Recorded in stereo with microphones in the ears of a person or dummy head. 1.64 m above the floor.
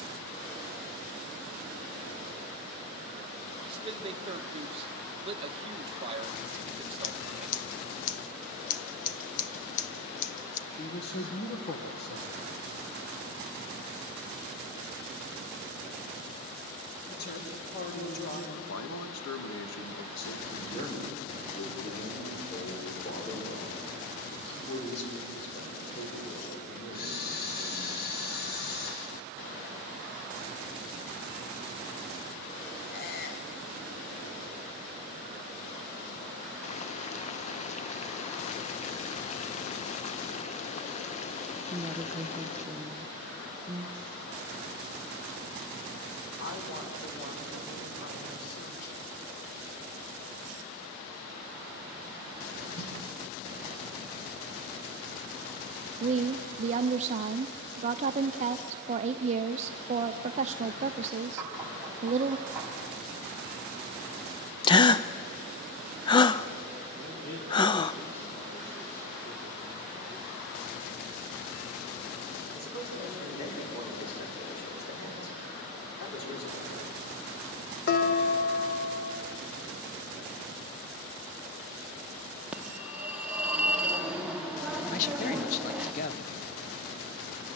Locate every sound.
3.6 s a man speaking: 30° right (ahead or behind), 1.6 m
7.0 s scissors: 40° left (ahead or behind), 1.0 m
10.7 s a man speaking: 60° left (ahead or behind), 1.9 m
17.1 s a woman speaking: 60° left (ahead or behind), 4 m
18.5 s a man speaking: 80° left, 2.5 m
20.5 s a man speaking: 35° left (ahead or behind), 6.5 m
26.9 s a camera shutter: 55° left (ahead or behind), 5 m
32.9 s a squeak: 70° left (ahead or behind), 2.5 m
36.6 s boiling: 40° left (ahead or behind), 0.8 m
41.6 s a woman speaking: 5° left (ahead or behind), 1.4 m
46.4 s a woman speaking: 60° left (ahead or behind), 5 m
52.8 s a snare drum: 65° left (ahead or behind), 4.5 m
56.0 s a woman speaking: 40° right (ahead or behind), 0.7 m
61.4 s knocking: 10° right (ahead or behind), 9.5 m
64.6 s a gasp: 25° left (ahead or behind), 0.6 m
67.0 s a man speaking: 15° left (ahead or behind), 4.5 m
72.5 s a man speaking: 60° left (ahead or behind), 5 m
77.9 s dishes clattering: 60° left (ahead or behind), 2.5 m
82.5 s a phone ringing: 5° right (ahead or behind), 1.9 m
84.9 s a man speaking: 45° left (ahead or behind), 1.4 m